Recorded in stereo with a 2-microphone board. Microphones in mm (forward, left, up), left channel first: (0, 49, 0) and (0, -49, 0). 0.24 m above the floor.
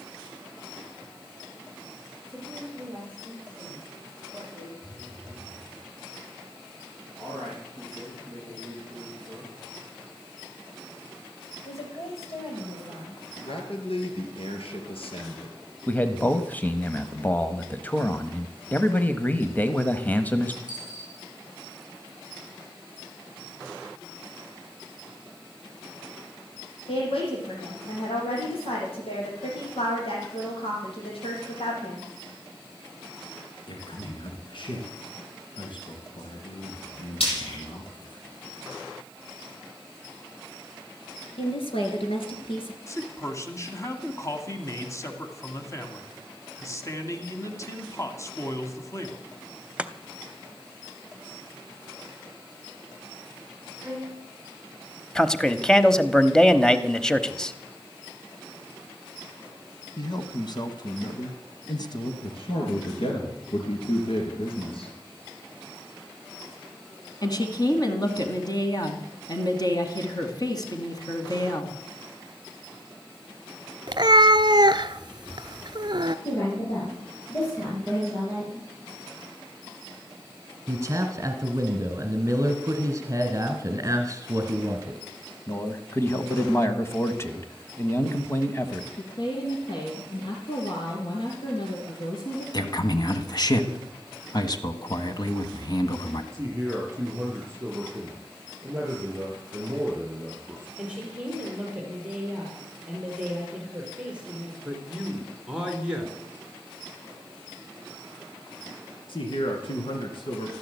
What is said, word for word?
All right. Rapidly, the airship ascended. We had both seen them at the ball at the Turon, and everybody agreed they were the handsomest. They had waited for him, and had already decided to bear the pretty flower-decked little coffin to the church without him. They're coming up the ship. I spoke In this way, the domestic peace. A sick person should have their coffee made separate from the family, as standing in the tin pot spoils the flavor. Consecrated candles had burned day and night in the churches. He helped himself to another, and still the harder together would be too big a business. And she came and looked at Medea, and Medea hid her face beneath her veil. He rang the bell, this time very well ready. He tapped at the window, and the miller put his head out and asked what he wanted. Nor could he help but admire her fortitude in the uncomplaining effort. He played and played, and after a while, one after another of those who... They're coming out of the ship. I spoke quietly with a hand over my... See, here are two hundred silver coins. And that is enough, and more than enough. And she came and looked at Medea, and Medea hid her face in But you, ah, yes. See, here are two hundred silver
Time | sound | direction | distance
2.3 | a woman speaking | 20° left (ahead or behind) | 9 m
4.8 | a phone buzzing | 5° left (ahead or behind) | 8.5 m
7.2 | a man speaking | 25° left (ahead or behind) | 8 m
11.7 | a woman speaking | 80° left | 7 m
13.4 | a man speaking | 75° left (ahead or behind) | 4 m
15.9 | a man speaking | 20° left (ahead or behind) | 1.0 m
20.7 | a dropped coin | 15° right (ahead or behind) | 8.5 m
26.9 | a woman speaking | 80° left | 10 m
33.7 | a man speaking | 60° left (ahead or behind) | 3 m
37.2 | frying | 80° left | 9.5 m
41.4 | a woman speaking | 70° left (ahead or behind) | 3.5 m
42.9 | a man speaking | 30° left (ahead or behind) | 2 m
49.8 | chopping | 15° right (ahead or behind) | 0.7 m
53.8 | a violin | 20° right (ahead or behind) | 6.5 m
55.1 | a man speaking | 5° left (ahead or behind) | 0.9 m
60.0 | a man speaking | 50° left (ahead or behind) | 1.5 m
62.2 | a man speaking | 70° left (ahead or behind) | 4 m
67.2 | a woman speaking | 45° left (ahead or behind) | 2.5 m
73.9 | a cat meowing | 50° right (ahead or behind) | 0.7 m
76.2 | a woman speaking | 35° left (ahead or behind) | 7.5 m
80.7 | a man speaking | 30° right (ahead or behind) | 1.7 m
85.5 | a man speaking | 30° left (ahead or behind) | 1.4 m
89.0 | a woman speaking | 65° left (ahead or behind) | 3.5 m
92.5 | a man speaking | 45° left (ahead or behind) | 1.5 m
96.3 | a man speaking | 30° right (ahead or behind) | 6.5 m
100.8 | a woman speaking | 10° right (ahead or behind) | 4.5 m
104.7 | a man speaking | 10° right (ahead or behind) | 3.5 m
109.1 | a man speaking | 65° left (ahead or behind) | 2.5 m